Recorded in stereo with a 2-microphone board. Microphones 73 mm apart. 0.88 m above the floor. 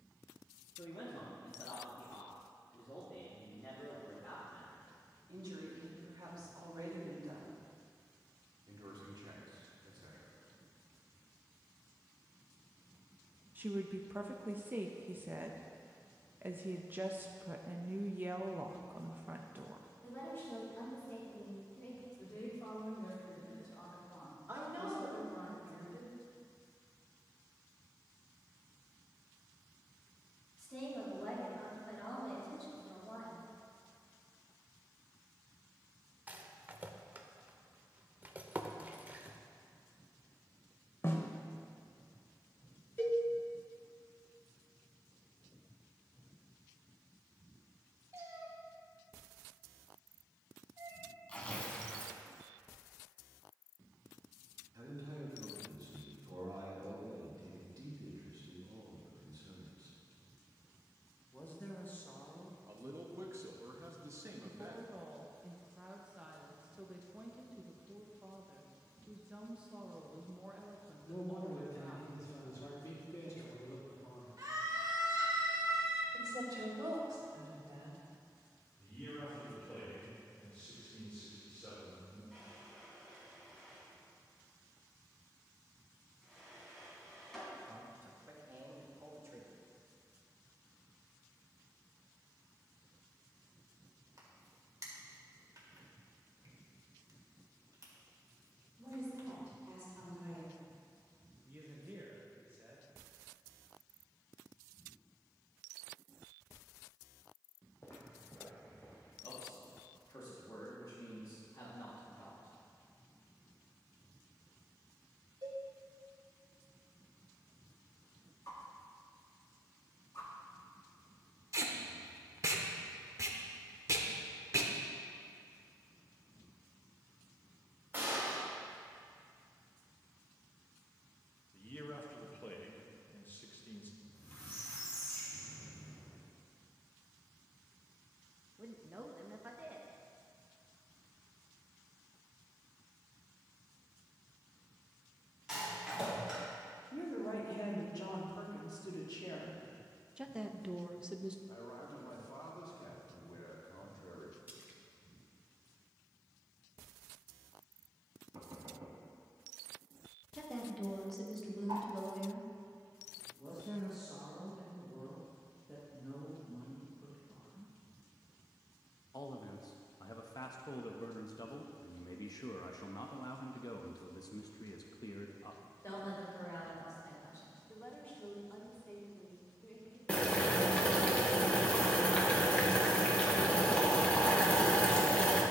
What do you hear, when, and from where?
0.8 s a man speaking: 70° left (ahead or behind), 1.2 m; by 4.8 s 25° left (ahead or behind), 2.5 m
5.3 s a woman speaking: 80° right, 2.5 m
8.7 s a man speaking: 80° right, 1.8 m
13.6 s a woman speaking: 25° right (ahead or behind), 0.5 m
20.0 s a woman speaking: 30° left (ahead or behind), 2 m
22.2 s a woman speaking: 55° left (ahead or behind), 3 m
24.5 s a woman speaking: 35° right (ahead or behind), 2 m
30.6 s a woman speaking: 35° left (ahead or behind), 2 m
36.3 s a rattle: 25° right (ahead or behind), 0.5 m
41.0 s a snare drum: 35° left (ahead or behind), 0.7 m
43.0 s a cowbell: 25° left (ahead or behind), 1.0 m
48.1 s a cat meowing: 40° right (ahead or behind), 1.5 m
51.3 s tearing paper: 15° left (ahead or behind), 1.0 m
54.7 s a man speaking: 65° right (ahead or behind), 2.5 m
61.3 s a woman speaking: 25° left (ahead or behind), 1.2 m
62.7 s a man speaking: 40° right (ahead or behind), 1.0 m
64.4 s a woman speaking: 15° right (ahead or behind), 0.9 m
71.0 s a man speaking: 45° left (ahead or behind), 1.7 m
74.4 s a scream: 55° right (ahead or behind), 1.8 m
76.1 s a woman speaking: 75° right (ahead or behind), 3 m
78.8 s a man speaking: 20° left (ahead or behind), 3 m
82.3 s a drawer: 5° left (ahead or behind), 3.5 m
87.7 s a man speaking: 35° right (ahead or behind), 1.5 m
94.2 s a crack: 55° right (ahead or behind), 1.6 m
98.8 s a woman speaking: 15° right (ahead or behind), 3 m
101.5 s a man speaking: 30° right (ahead or behind), 1.1 m
107.8 s footsteps: 40° left (ahead or behind), 2 m; by 109.1 s 30° left (ahead or behind), 3.5 m
109.2 s a man speaking: 55° left (ahead or behind), 1.6 m
115.4 s a cowbell: 75° right (ahead or behind), 2.5 m
118.5 s a whoosh: 40° left (ahead or behind), 1.2 m
121.5 s tape being pulled: 45° right (ahead or behind), 0.7 m
127.9 s a gunshot: 30° right (ahead or behind), 3.5 m
131.5 s a man speaking: 25° left (ahead or behind), 1.0 m
134.0 s a squeak: 30° left (ahead or behind), 2.5 m
138.6 s a woman speaking: 25° right (ahead or behind), 0.5 m
145.5 s a rattle: 5° right (ahead or behind), 3 m
146.9 s a woman speaking: 60° left (ahead or behind), 1.5 m
150.2 s a woman speaking: 10° right (ahead or behind), 0.5 m
151.5 s a man speaking: 60° left (ahead or behind), 1.4 m
154.5 s a splash: 25° right (ahead or behind), 0.8 m
158.3 s knocking: 55° right (ahead or behind), 1.4 m
160.3 s a woman speaking: 5° left (ahead or behind), 1.5 m
161.7 s a whoosh: 85° right, 1.9 m
163.4 s a woman speaking: 5° right (ahead or behind), 1.5 m
169.1 s a man speaking: 60° left (ahead or behind), 0.5 m
175.8 s a woman speaking: 45° left (ahead or behind), 3.5 m
177.7 s a woman speaking: 25° left (ahead or behind), 2 m
180.1 s boiling: 20° left (ahead or behind), 1.1 m